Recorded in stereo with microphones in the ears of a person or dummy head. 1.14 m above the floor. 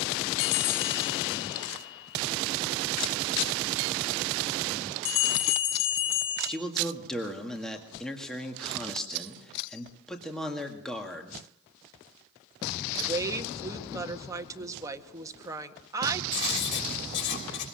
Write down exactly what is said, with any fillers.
She will tell Durham and that interfering Coniston and put them on their guard. Wade flew the butterfly to his wife, who was crying, I...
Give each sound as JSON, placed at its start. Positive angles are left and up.
{"t": 0.4, "sound": "a bell", "side_deg": 65, "distance_m": 3.5}
{"t": 6.5, "sound": "a man speaking", "side_deg": 5, "distance_m": 2.0}
{"t": 13.0, "sound": "a woman speaking", "side_deg": -15, "distance_m": 1.7}
{"t": 16.3, "sound": "writing", "side_deg": 55, "distance_m": 3.0}